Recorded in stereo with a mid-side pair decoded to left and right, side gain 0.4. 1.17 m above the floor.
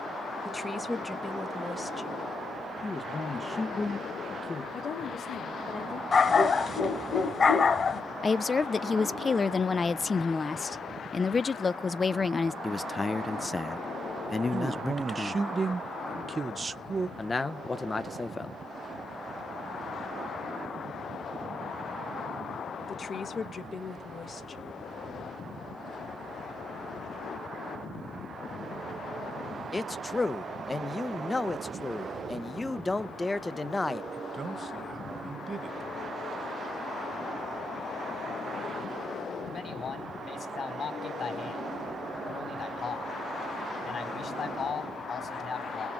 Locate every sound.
0.5 s a woman speaking: 10° left, 1.6 m
2.8 s a man speaking: 30° left, 0.9 m
4.7 s a woman speaking: 65° left, 2 m
6.1 s a dog barking: 45° left, 2.5 m
8.2 s a woman speaking: 30° left, 0.6 m
12.6 s a man speaking: 20° left, 0.6 m
14.5 s a man speaking: 40° right, 0.6 m
17.2 s a man speaking: 25° left, 0.8 m
22.9 s a woman speaking: 45° left, 1.5 m
29.7 s a man speaking: 15° left, 0.8 m
34.1 s a man speaking: 45° right, 1.5 m
39.5 s a man speaking: 55° left, 4 m